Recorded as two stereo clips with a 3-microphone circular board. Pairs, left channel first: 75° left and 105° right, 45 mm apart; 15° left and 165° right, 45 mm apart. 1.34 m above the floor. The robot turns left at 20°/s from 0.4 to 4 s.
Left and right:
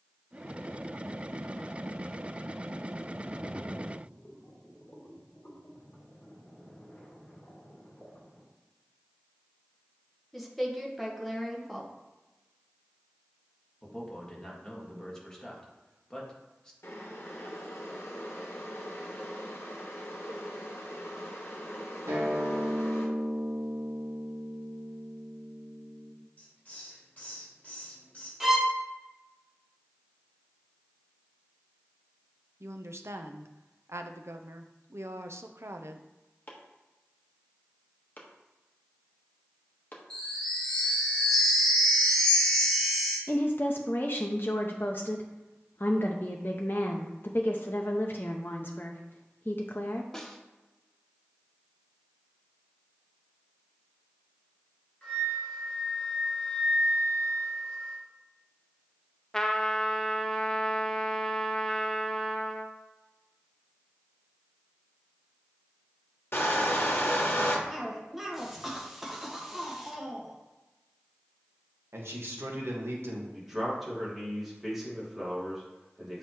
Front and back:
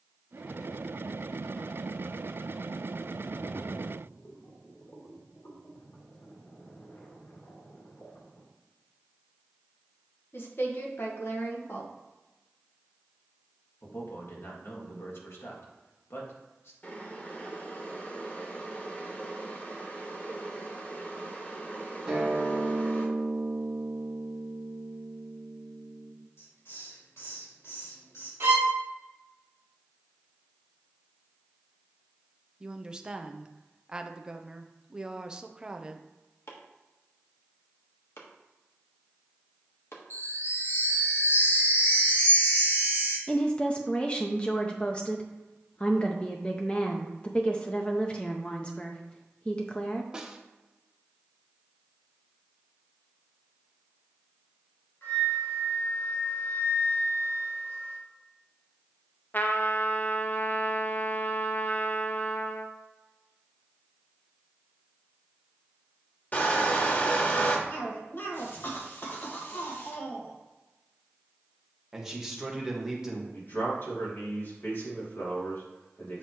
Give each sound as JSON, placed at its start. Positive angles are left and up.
{"t": 3.4, "sound": "a splash", "azimuth_deg": 35, "distance_m": 1.9}
{"t": 10.3, "sound": "a woman speaking", "azimuth_deg": -15, "distance_m": 1.2}
{"t": 13.8, "sound": "a man speaking", "azimuth_deg": 0, "distance_m": 1.7}
{"t": 16.8, "sound": "boiling", "azimuth_deg": 65, "distance_m": 1.1}
{"t": 22.1, "sound": "a guitar", "azimuth_deg": -85, "distance_m": 2.0}
{"t": 26.4, "sound": "a hiss", "azimuth_deg": 20, "distance_m": 2.5}
{"t": 28.4, "sound": "a violin", "azimuth_deg": 175, "distance_m": 1.0}
{"t": 32.6, "sound": "a woman speaking", "azimuth_deg": -95, "distance_m": 0.6}
{"t": 36.5, "sound": "chopping", "azimuth_deg": 25, "distance_m": 1.2}
{"t": 40.1, "sound": "a chime", "azimuth_deg": -10, "distance_m": 2.5}
{"t": 43.3, "sound": "a woman speaking", "azimuth_deg": 70, "distance_m": 0.5}
{"t": 50.1, "sound": "a snare drum", "azimuth_deg": 140, "distance_m": 0.9}
{"t": 55.0, "sound": "a flute", "azimuth_deg": 5, "distance_m": 3.0}
{"t": 59.3, "sound": "a trumpet", "azimuth_deg": 0, "distance_m": 0.5}
{"t": 66.3, "sound": "crushing", "azimuth_deg": 60, "distance_m": 1.2}
{"t": 67.7, "sound": "a cough", "azimuth_deg": -20, "distance_m": 1.6}
{"t": 71.9, "sound": "a man speaking", "azimuth_deg": -85, "distance_m": 1.4}
{"t": 73.3, "sound": "a man speaking", "azimuth_deg": -20, "distance_m": 2.5}